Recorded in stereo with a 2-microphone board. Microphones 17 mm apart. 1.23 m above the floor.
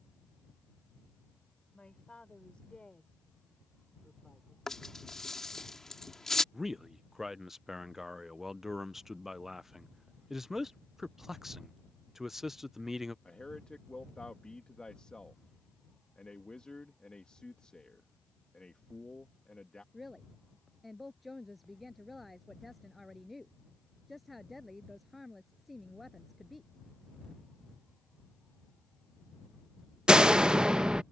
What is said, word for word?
My father is dead, replied the king. Really? Cried Miss Berengaria, while Durham stood by laughing. It is most perplexing to assist at the meeting of... A heretic wilt thou be to thyself, and a wizard and a soothsayer, and a fool and a da- Really? And both Joneses began to realize what Destin already knew, just how deadly those harmless-seeming weapons could be.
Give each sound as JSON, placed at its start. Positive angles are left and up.
{"t": 1.7, "sound": "a man speaking", "side_deg": 80}
{"t": 4.7, "sound": "a rattle", "side_deg": 30}
{"t": 6.5, "sound": "a man speaking", "side_deg": -20}
{"t": 13.2, "sound": "a man speaking", "side_deg": 75}
{"t": 19.9, "sound": "a woman speaking", "side_deg": -5}
{"t": 30.1, "sound": "a door slam", "side_deg": -65}